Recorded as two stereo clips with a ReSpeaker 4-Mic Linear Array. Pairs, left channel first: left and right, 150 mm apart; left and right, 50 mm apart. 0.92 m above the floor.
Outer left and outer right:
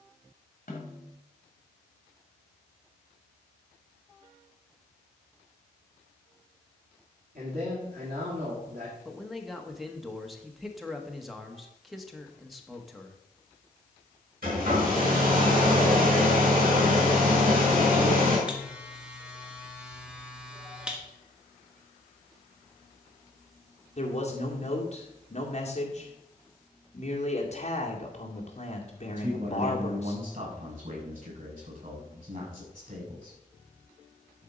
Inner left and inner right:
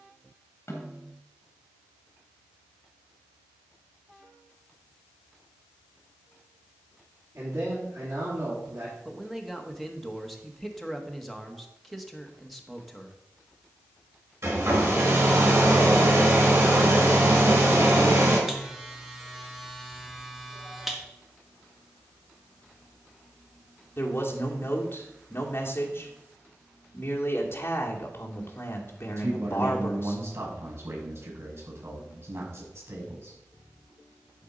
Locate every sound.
0.7 s a snare drum: 60° left (ahead or behind), 2.5 m
7.3 s a man speaking: 70° right (ahead or behind), 2.5 m
9.1 s a man speaking: centre (ahead or behind), 1.3 m
14.4 s a hair dryer: 75° right (ahead or behind), 5 m
18.5 s a buzzer: 5° right (ahead or behind), 1.3 m
24.0 s a man speaking: 45° left (ahead or behind), 2 m
29.2 s a man speaking: 70° right (ahead or behind), 5.5 m